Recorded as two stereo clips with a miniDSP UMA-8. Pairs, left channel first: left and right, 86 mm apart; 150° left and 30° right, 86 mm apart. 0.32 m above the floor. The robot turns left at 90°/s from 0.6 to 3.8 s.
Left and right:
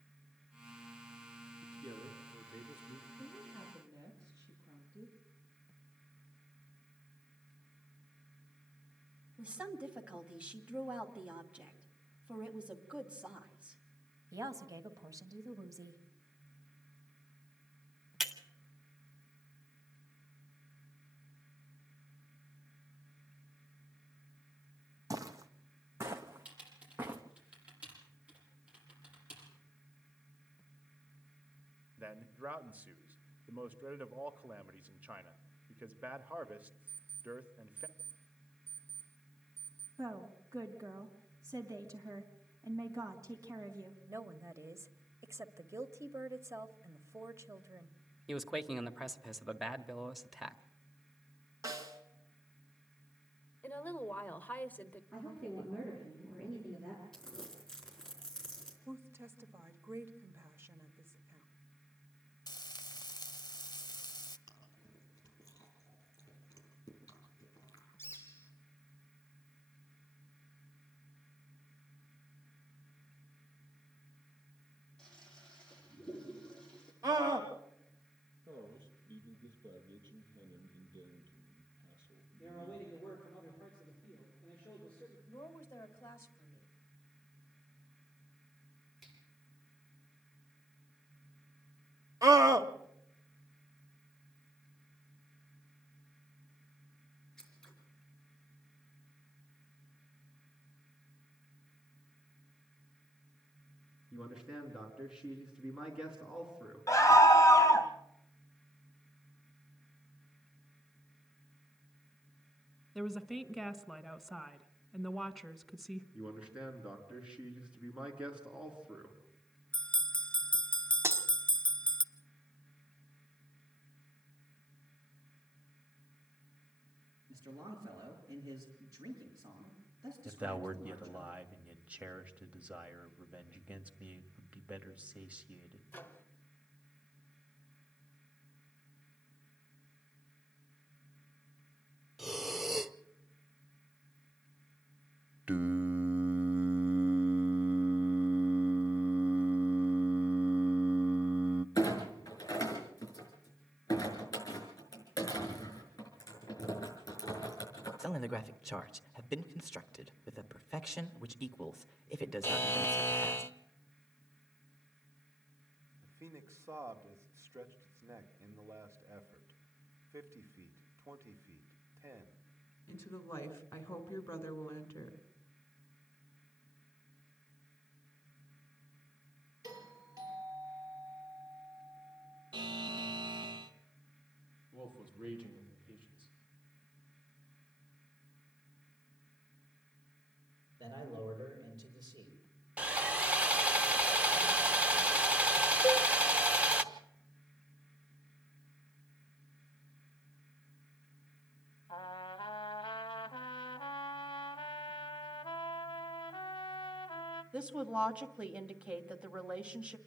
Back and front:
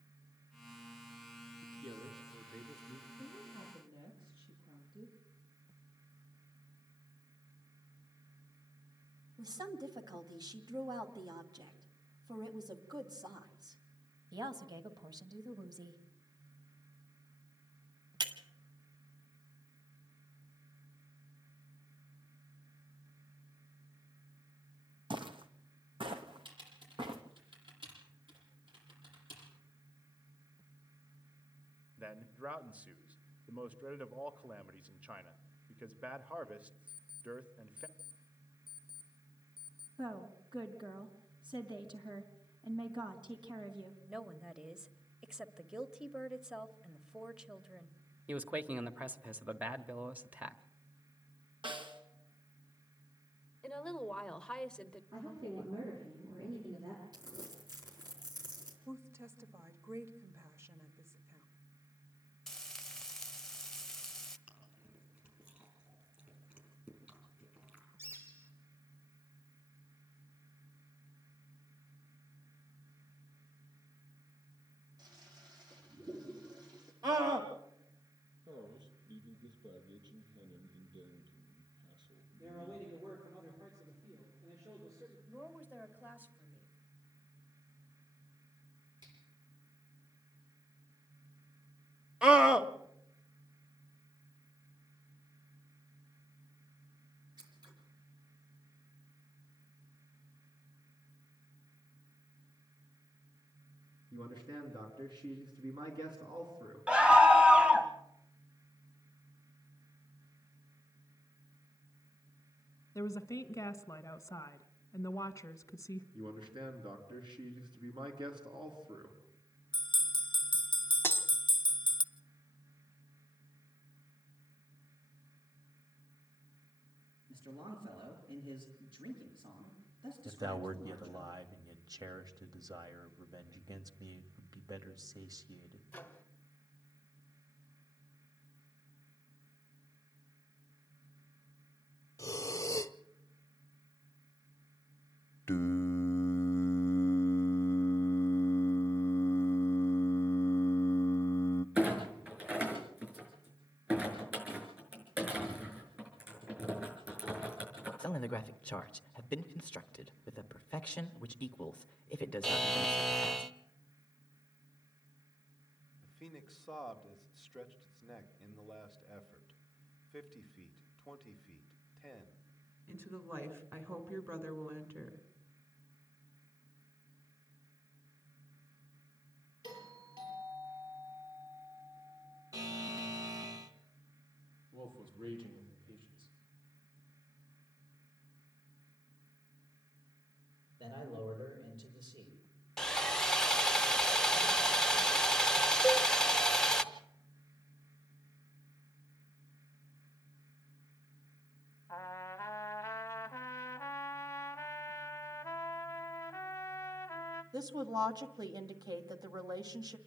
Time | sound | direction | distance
1.6 | a man speaking | straight behind | 3.5 m
3.2 | a woman speaking | 20° left | 8 m
9.4 | a woman speaking | 15° right | 2.5 m
14.3 | a woman speaking | 50° right | 1.5 m
18.2 | breaking glass | 5° right | 1.2 m
25.1 | footsteps | 40° right | 1.2 m
26.4 | typing on a keyboard | 15° right | 7.5 m
32.0 | a man speaking | 65° right | 0.9 m
36.9 | an alarm clock | 30° right | 3 m
40.0 | a woman speaking | 40° right | 3.5 m
44.1 | a woman speaking | 105° right | 1.0 m
48.3 | a man speaking | 5° right | 0.9 m
51.6 | a snare drum | 40° right | 2.5 m
53.6 | a woman speaking | 90° left | 1.0 m
55.1 | a woman speaking | straight ahead | 6.5 m
57.1 | crumpling | 5° left | 4.5 m
58.9 | a woman speaking | 55° right | 1.2 m
62.5 | frying | 70° left | 0.9 m
64.5 | chewing | 40° left | 4.5 m
68.0 | a bird | 30° left | 2 m
75.0 | a toilet flushing | 10° left | 6.5 m
77.0 | a scream | 50° right | 2 m
78.5 | a man speaking | 60° right | 7.5 m
82.4 | a man speaking | 10° left | 6 m
85.3 | a woman speaking | 40° left | 1.9 m
89.0 | a finger snap | straight ahead | 9 m
92.2 | a scream | 100° right | 1.4 m
97.4 | scissors | 5° left | 4.5 m
104.1 | a man speaking | 10° right | 4 m
106.9 | a scream | 45° left | 1.8 m
113.0 | a woman speaking | 175° right | 1.2 m
116.1 | a man speaking | 10° right | 4.5 m
119.7 | a bell | 165° left | 0.7 m
121.0 | breaking glass | 150° right | 0.8 m
127.3 | a man speaking | 40° right | 6.5 m
130.2 | a man speaking | 20° right | 1.5 m
135.9 | a microwave | 120° left | 1.1 m
142.2 | breathing | 175° right | 0.6 m
145.5 | singing | 155° right | 0.6 m
151.8 | a clunk | 40° left | 6.5 m
158.0 | a man speaking | 170° right | 0.9 m
162.4 | a buzzer | 70° left | 0.7 m
166.0 | a man speaking | 115° right | 1.3 m
172.9 | a woman speaking | 30° left | 3 m
179.6 | a doorbell | 45° right | 9.5 m
182.5 | a buzzer | 70° right | 1.1 m
184.7 | a man speaking | 15° right | 8 m
190.8 | a man speaking | 50° right | 7 m
192.8 | sawing | 135° right | 1.1 m
195.8 | a cowbell | 50° left | 1.6 m
201.9 | a trumpet | 95° left | 0.7 m
207.5 | a woman speaking | 15° right | 1.8 m